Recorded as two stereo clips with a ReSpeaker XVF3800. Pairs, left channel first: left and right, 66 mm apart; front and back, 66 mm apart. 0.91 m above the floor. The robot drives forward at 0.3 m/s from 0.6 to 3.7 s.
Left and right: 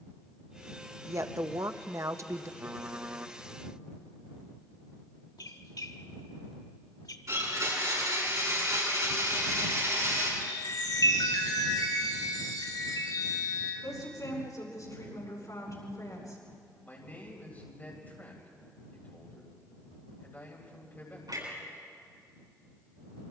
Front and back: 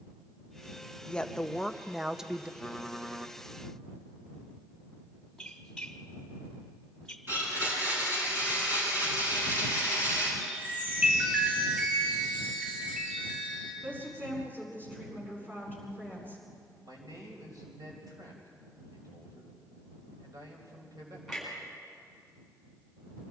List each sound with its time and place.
1.1 s a woman speaking: 70° right, 0.9 m; by 2.5 s 105° right, 0.9 m
2.6 s typing on a keyboard: 75° right, 0.7 m; by 3.4 s 115° right, 0.7 m
5.4 s a squeak: 85° left, 1.5 m
7.3 s a blender: 120° right, 8.5 m
10.4 s a chime: 115° left, 8 m
13.8 s a woman speaking: 125° left, 8.5 m
16.8 s a man speaking: 155° left, 3.5 m
21.3 s a clunk: 90° right, 8.5 m